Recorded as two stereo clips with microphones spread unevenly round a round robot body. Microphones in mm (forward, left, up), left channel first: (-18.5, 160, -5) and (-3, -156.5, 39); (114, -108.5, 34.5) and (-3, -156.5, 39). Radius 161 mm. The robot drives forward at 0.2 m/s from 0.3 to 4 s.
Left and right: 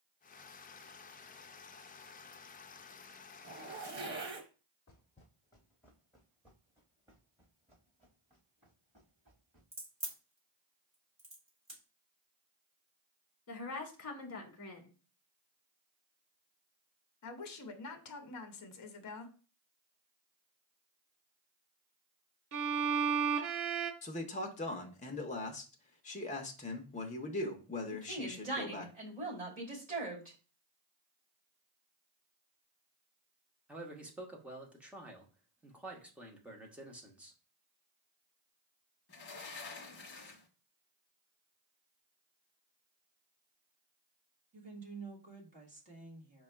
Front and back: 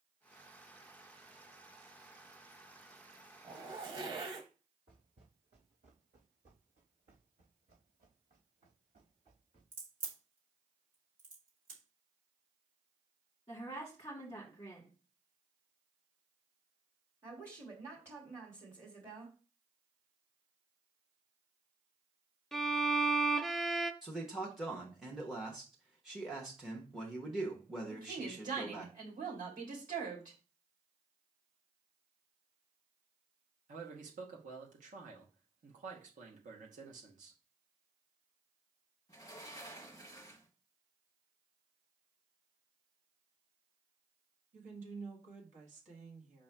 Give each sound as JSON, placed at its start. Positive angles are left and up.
{"t": 3.4, "sound": "a zipper", "azimuth_deg": -115, "distance_m": 0.8}
{"t": 4.9, "sound": "footsteps", "azimuth_deg": 150, "distance_m": 1.1}
{"t": 9.7, "sound": "a crack", "azimuth_deg": -160, "distance_m": 2.5}
{"t": 13.5, "sound": "a woman speaking", "azimuth_deg": 85, "distance_m": 1.0}
{"t": 17.2, "sound": "a woman speaking", "azimuth_deg": 125, "distance_m": 1.0}
{"t": 22.5, "sound": "a violin", "azimuth_deg": -65, "distance_m": 0.5}
{"t": 24.0, "sound": "a man speaking", "azimuth_deg": 115, "distance_m": 0.6}
{"t": 27.9, "sound": "a woman speaking", "azimuth_deg": -155, "distance_m": 3.0}
{"t": 33.7, "sound": "a man speaking", "azimuth_deg": -175, "distance_m": 1.0}
{"t": 39.1, "sound": "a sliding door", "azimuth_deg": 70, "distance_m": 0.8}
{"t": 44.5, "sound": "a woman speaking", "azimuth_deg": -160, "distance_m": 1.5}